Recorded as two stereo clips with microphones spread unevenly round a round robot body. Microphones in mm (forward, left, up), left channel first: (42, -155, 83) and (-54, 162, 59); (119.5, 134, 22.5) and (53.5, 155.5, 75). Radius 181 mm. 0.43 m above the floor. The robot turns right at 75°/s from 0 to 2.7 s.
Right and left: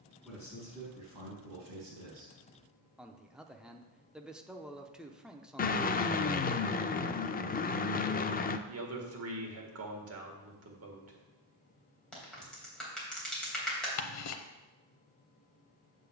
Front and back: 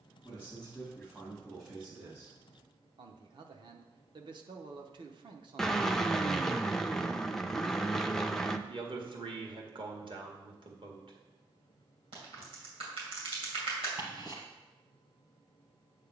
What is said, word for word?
what a sensitive, refined little face it is. On the other hand, the bestowal of two francs on the other three had gone down with the boat.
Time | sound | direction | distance
0.2 | a man speaking | 10° left | 4 m
3.0 | a man speaking | straight behind | 0.7 m
5.6 | a drill | 15° right | 0.5 m
8.7 | a man speaking | 130° left | 1.9 m
12.1 | a crack | 160° right | 3 m
14.0 | ticking | 120° right | 0.7 m